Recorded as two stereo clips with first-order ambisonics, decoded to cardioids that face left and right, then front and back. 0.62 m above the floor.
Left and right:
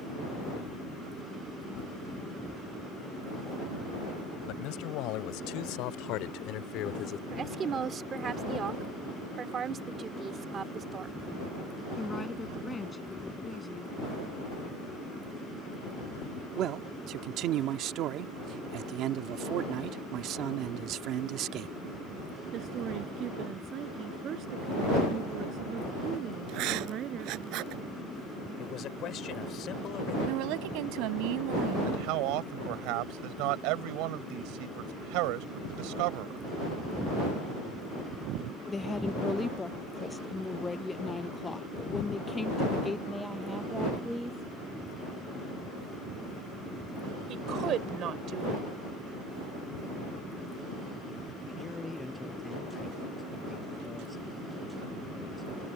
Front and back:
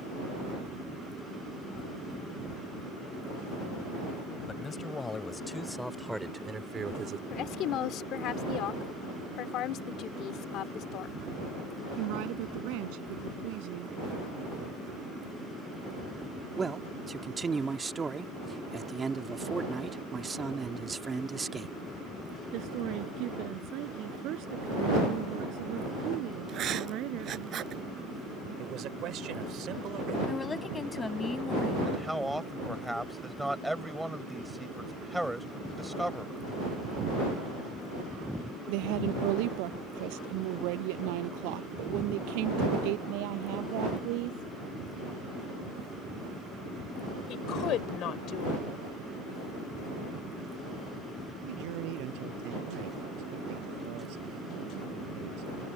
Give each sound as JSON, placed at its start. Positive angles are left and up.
{"t": 4.5, "sound": "a man speaking", "azimuth_deg": 70}
{"t": 7.3, "sound": "a woman speaking", "azimuth_deg": -30}
{"t": 11.9, "sound": "a woman speaking", "azimuth_deg": 170}
{"t": 16.6, "sound": "a man speaking", "azimuth_deg": -110}
{"t": 22.5, "sound": "a woman speaking", "azimuth_deg": -145}
{"t": 26.5, "sound": "writing", "azimuth_deg": -125}
{"t": 28.6, "sound": "a man speaking", "azimuth_deg": 140}
{"t": 30.3, "sound": "a woman speaking", "azimuth_deg": -75}
{"t": 31.9, "sound": "a man speaking", "azimuth_deg": -90}
{"t": 38.7, "sound": "a woman speaking", "azimuth_deg": 170}
{"t": 43.1, "sound": "a woman speaking", "azimuth_deg": 180}
{"t": 47.3, "sound": "a woman speaking", "azimuth_deg": -40}
{"t": 51.4, "sound": "a man speaking", "azimuth_deg": 170}